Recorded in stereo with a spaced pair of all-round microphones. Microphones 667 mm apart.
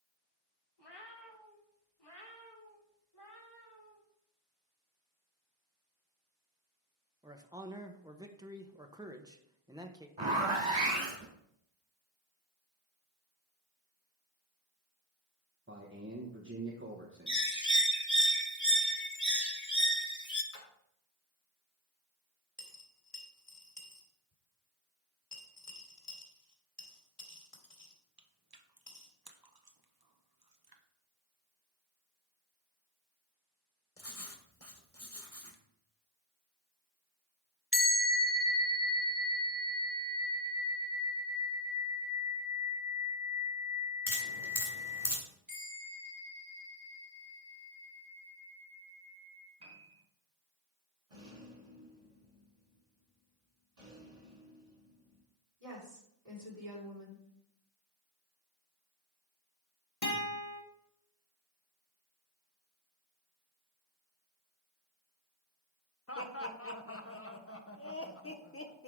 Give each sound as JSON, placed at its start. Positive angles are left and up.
{"t": 0.8, "sound": "a cat meowing", "side_deg": 40, "distance_m": 1.2}
{"t": 7.2, "sound": "a man speaking", "side_deg": -5, "distance_m": 0.9}
{"t": 10.2, "sound": "a zipper", "side_deg": -50, "distance_m": 2.0}
{"t": 15.7, "sound": "a man speaking", "side_deg": -20, "distance_m": 1.1}
{"t": 17.3, "sound": "a bird", "side_deg": 5, "distance_m": 1.0}
{"t": 20.5, "sound": "a splash", "side_deg": 60, "distance_m": 1.8}
{"t": 22.6, "sound": "a dropped coin", "side_deg": 55, "distance_m": 1.9}
{"t": 28.2, "sound": "chewing", "side_deg": -35, "distance_m": 0.9}
{"t": 34.0, "sound": "writing", "side_deg": 20, "distance_m": 1.1}
{"t": 37.7, "sound": "a bell", "side_deg": -20, "distance_m": 0.8}
{"t": 44.1, "sound": "dripping", "side_deg": 65, "distance_m": 3.0}
{"t": 45.5, "sound": "a bell", "side_deg": -80, "distance_m": 2.0}
{"t": 49.6, "sound": "a piano", "side_deg": -35, "distance_m": 3.5}
{"t": 51.1, "sound": "a rattle", "side_deg": -75, "distance_m": 3.5}
{"t": 55.6, "sound": "a woman speaking", "side_deg": -60, "distance_m": 5.0}
{"t": 60.0, "sound": "a guitar", "side_deg": 55, "distance_m": 1.9}
{"t": 66.1, "sound": "laughter", "side_deg": 20, "distance_m": 1.0}